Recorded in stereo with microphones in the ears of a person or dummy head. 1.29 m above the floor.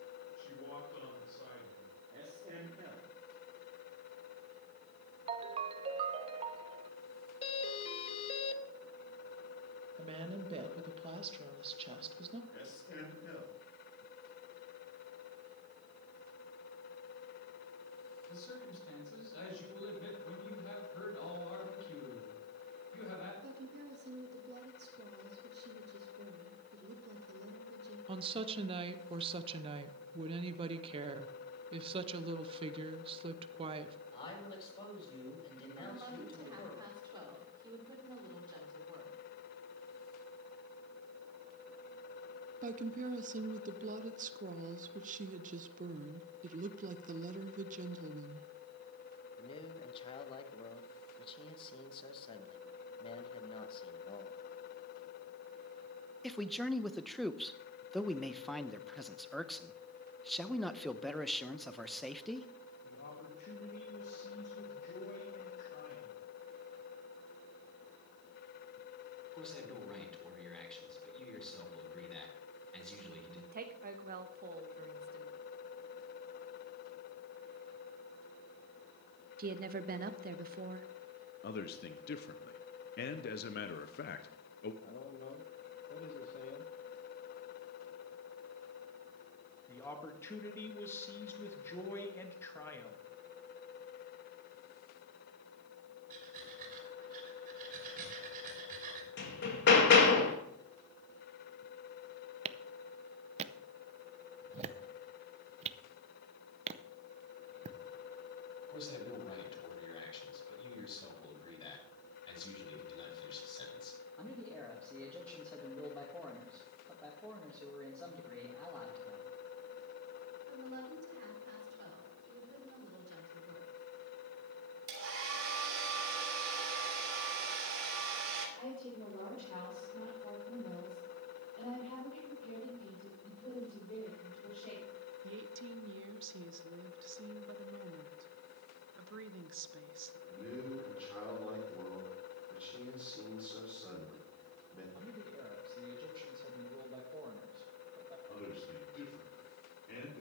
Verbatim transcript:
She walked on the sidewalk. S M L. A man in bed with a plaster on his chest was not S M L. The circumstances, as you will admit when you have heard all, are peculiar. You have at by comparison with the blooded scrawls which she had just read, it looked like the letter which on such a night or such a night, would anybody care if such a little figure slipped quiet? I will expose you and denounce you to the world. Half past twelve, he would put in a little gentle word. By comparison with the blotted scrawls which she had just burned, it looked like the letter of a gentleman. The new and childlike world which he had seen so suddenly, man had not seen at all. If we journey with the troops, though we may find their presence irksome, shall we not feel better assurance of our safety? The opportunity was seized with joy and triumph. Of course, I have no right to order your actions, but you yourself will agree that, as usually, he did. Take Oakwell Hall, for instance. She had never been up there before. Others think differently, and as a matter of fact, oh, I don't know. What is it saying? The opportunity was seized with joy and triumph. Of course, I have no right to order your actions, but you yourself will agree that, as usually, you did not finish the sentence. Under the Arabs, the Egyptians had been ruled by foreigners, but by foreigners who were in some degree allied to them. From eleven to half past twelve, he would put in a little gentle word. I have taken a large house not far from the mills, and I have had it repaired and painted and put into very comfortable shape. The eighteen years he has lived seem but a moment, a breathing space. A new and childlike world which he has seen so suddenly. Under the Arabs, the Egyptians had been ruled by foreigners, but by others think differently, and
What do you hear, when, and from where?
0.4 s a man speaking: 80° left, 4.5 m
2.1 s a man speaking: 30° right (ahead or behind), 2.5 m
5.3 s a ringtone: 35° right (ahead or behind), 0.5 m
7.4 s a doorbell: 30° left (ahead or behind), 1.1 m
10.0 s a woman speaking: 35° right (ahead or behind), 1.3 m
12.5 s a man speaking: 55° left (ahead or behind), 5 m
18.3 s a man speaking: 70° left (ahead or behind), 7 m
23.4 s a woman speaking: 50° right (ahead or behind), 1.9 m
28.1 s a woman speaking: 30° right (ahead or behind), 0.6 m
34.1 s a man speaking: 30° left (ahead or behind), 6.5 m
35.8 s a woman speaking: 15° right (ahead or behind), 3 m
42.6 s a woman speaking: 40° right (ahead or behind), 0.6 m
49.4 s a man speaking: 25° left (ahead or behind), 1.1 m
56.2 s a man speaking: 5° right (ahead or behind), 0.6 m
62.8 s a man speaking: 55° left (ahead or behind), 2 m
69.3 s a man speaking: centre (ahead or behind), 4 m
73.5 s a woman speaking: 45° right (ahead or behind), 1.0 m
79.4 s a woman speaking: 40° right (ahead or behind), 0.7 m
81.4 s a man speaking: 45° left (ahead or behind), 0.6 m
84.8 s a man speaking: 40° left (ahead or behind), 1.0 m
89.7 s a man speaking: 10° left (ahead or behind), 1.5 m
96.1 s breathing: 50° right (ahead or behind), 3 m
99.2 s hammering: 60° left (ahead or behind), 1.8 m
102.5 s a clap: 40° right (ahead or behind), 0.6 m
108.7 s a man speaking: 30° left (ahead or behind), 7 m
114.2 s a man speaking: 5° left (ahead or behind), 2 m
120.5 s a woman speaking: 50° right (ahead or behind), 4 m
124.9 s a hair dryer: 85° right, 3 m
128.6 s a woman speaking: 45° left (ahead or behind), 4 m
135.2 s a woman speaking: 60° right (ahead or behind), 0.9 m
140.3 s a man speaking: 5° right (ahead or behind), 4 m
144.9 s a man speaking: 20° right (ahead or behind), 1.5 m
148.3 s a man speaking: 50° left (ahead or behind), 3.5 m